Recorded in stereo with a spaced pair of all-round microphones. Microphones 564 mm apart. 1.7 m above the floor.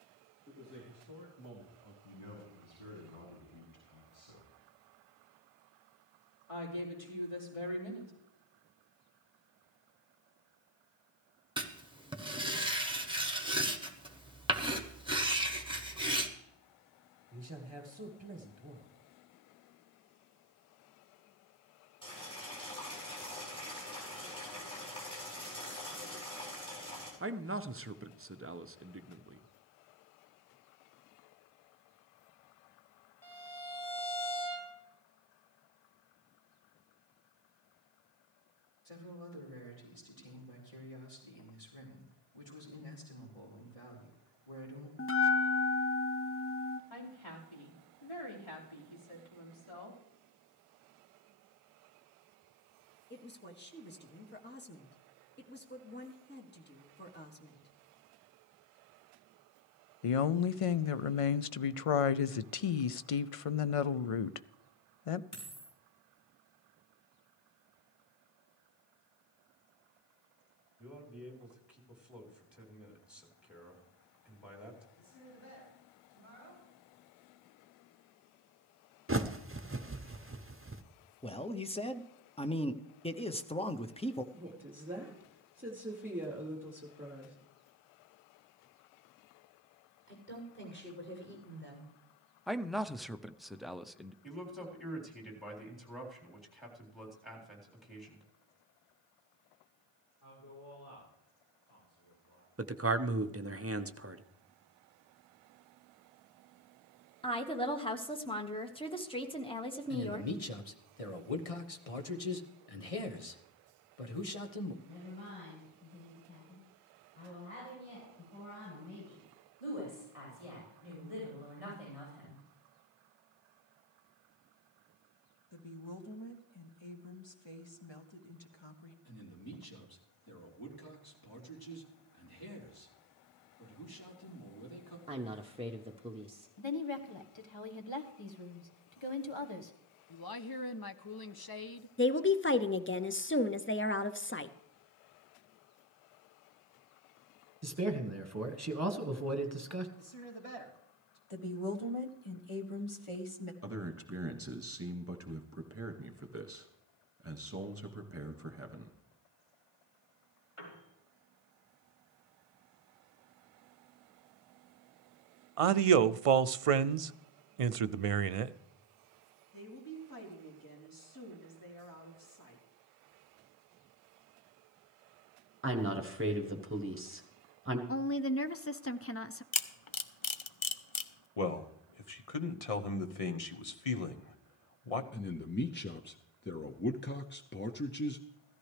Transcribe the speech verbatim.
It was a historic moment. You know, it was very wrong of you to talk so. I gave it to you this very minute. We shall have so pleasant walk. I'm not a serpent, said Alice indignantly. Several other rarities detained my curiosity in this ring, which was inestimable in value, were it only... I'm happy, very happy, he said to himself. It was what she was doing for Osmond. It was what one had to do for Osmond. The only thing that remains to be tried is the tea steeped from the nettle root. That... You ought to be able to keep afloat for ten minutes, said Kara. And by that... Sooner the better. Tomorrow? Well, he said. I mean, it is thronged with people. What is that? Said Sophia, a little surprised. I don't think she would have eaten them. I'm not a serpent, said Alice. And he looked up irritated by the interruption which Captain Blood's advent occasioned. I'll go all out. But the cart moved and their hands parted. I, the little houseless wanderer, through the streets and alleys of New and York. In the meat shops, there are woodcocks, partridges, and hares. But who shot them? Never mind, continued the captain. I will have him yet before I'm a major. Louis, as yet, knew little or nothing of him. The bewilderment in Abram's face melted into comprehension. And in the meat shops, there are woodcocks, partridges, and hares. But who shot them, or were they covered? I'm not afraid of the police. Then he recollected how he had left these rooms to go into others. You lie here in my cooling shade? They will be fighting again as soon as they are out of sight. To spare him, therefore, she also avoided discussion. The sooner the better. The bewilderment in Abram's face... Other experiences seem but to have prepared me for this, as souls are prepared for heaven. Addio, false friends, answered the marionette. They will be fighting again as soon as they are out of sight. I'm not afraid of the police. I'm... Only the nervous system cannot... Su- well, if she couldn't tell him the thing she was feeling, what... And in the meat shops, there are woodcocks, partridges,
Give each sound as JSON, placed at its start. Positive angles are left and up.
{"t": 0.5, "sound": "a man speaking", "side_deg": 25, "distance_m": 3.5}
{"t": 2.0, "sound": "a man speaking", "side_deg": 70, "distance_m": 5.5}
{"t": 6.5, "sound": "a woman speaking", "side_deg": 70, "distance_m": 5.0}
{"t": 11.6, "sound": "writing", "side_deg": -10, "distance_m": 1.2}
{"t": 17.3, "sound": "a man speaking", "side_deg": -15, "distance_m": 1.7}
{"t": 22.0, "sound": "boiling", "side_deg": 10, "distance_m": 9.0}
{"t": 27.2, "sound": "a man speaking", "side_deg": -25, "distance_m": 0.6}
{"t": 33.2, "sound": "a violin", "side_deg": 5, "distance_m": 4.0}
{"t": 38.9, "sound": "a man speaking", "side_deg": 85, "distance_m": 4.5}
{"t": 45.0, "sound": "a bell", "side_deg": 25, "distance_m": 0.5}
{"t": 46.9, "sound": "a woman speaking", "side_deg": 55, "distance_m": 5.0}
{"t": 53.1, "sound": "a woman speaking", "side_deg": 20, "distance_m": 2.0}
{"t": 60.0, "sound": "a woman speaking", "side_deg": 70, "distance_m": 0.6}
{"t": 65.3, "sound": "a dropped coin", "side_deg": 35, "distance_m": 3.5}
{"t": 70.8, "sound": "a man speaking", "side_deg": 0, "distance_m": 4.0}
{"t": 75.0, "sound": "a woman speaking", "side_deg": 40, "distance_m": 8.5}
{"t": 79.1, "sound": "a bird", "side_deg": -25, "distance_m": 0.7}
{"t": 81.2, "sound": "a man speaking", "side_deg": 10, "distance_m": 0.8}
{"t": 84.3, "sound": "a woman speaking", "side_deg": -15, "distance_m": 4.5}
{"t": 90.1, "sound": "a woman speaking", "side_deg": 20, "distance_m": 7.0}
{"t": 92.5, "sound": "a man speaking", "side_deg": 0, "distance_m": 0.5}
{"t": 94.2, "sound": "a man speaking", "side_deg": 0, "distance_m": 4.0}
{"t": 100.2, "sound": "a man speaking", "side_deg": 30, "distance_m": 7.0}
{"t": 102.6, "sound": "a man speaking", "side_deg": -25, "distance_m": 0.7}
{"t": 107.2, "sound": "a woman speaking", "side_deg": 10, "distance_m": 1.5}
{"t": 109.9, "sound": "a man speaking", "side_deg": 80, "distance_m": 1.5}
{"t": 114.8, "sound": "a woman speaking", "side_deg": 80, "distance_m": 9.5}
{"t": 119.6, "sound": "a woman speaking", "side_deg": 90, "distance_m": 9.0}
{"t": 125.5, "sound": "a woman speaking", "side_deg": 50, "distance_m": 1.7}
{"t": 129.1, "sound": "a man speaking", "side_deg": 40, "distance_m": 4.0}
{"t": 135.1, "sound": "a woman speaking", "side_deg": -10, "distance_m": 0.8}
{"t": 136.6, "sound": "a woman speaking", "side_deg": 50, "distance_m": 1.4}
{"t": 140.1, "sound": "a woman speaking", "side_deg": 40, "distance_m": 0.6}
{"t": 142.0, "sound": "a woman speaking", "side_deg": 20, "distance_m": 0.6}
{"t": 147.6, "sound": "a man speaking", "side_deg": -25, "distance_m": 1.8}
{"t": 150.0, "sound": "a woman speaking", "side_deg": 85, "distance_m": 3.0}
{"t": 151.3, "sound": "a woman speaking", "side_deg": 60, "distance_m": 1.5}
{"t": 153.6, "sound": "a man speaking", "side_deg": -25, "distance_m": 1.6}
{"t": 160.6, "sound": "a piano", "side_deg": 65, "distance_m": 4.5}
{"t": 165.6, "sound": "a man speaking", "side_deg": -70, "distance_m": 0.5}
{"t": 169.5, "sound": "a woman speaking", "side_deg": 35, "distance_m": 4.0}
{"t": 175.6, "sound": "a woman speaking", "side_deg": -20, "distance_m": 1.1}
{"t": 177.9, "sound": "a woman speaking", "side_deg": 25, "distance_m": 0.6}
{"t": 179.5, "sound": "a camera shutter", "side_deg": 55, "distance_m": 0.7}
{"t": 181.4, "sound": "a man speaking", "side_deg": 80, "distance_m": 1.1}
{"t": 185.1, "sound": "a man speaking", "side_deg": 20, "distance_m": 0.5}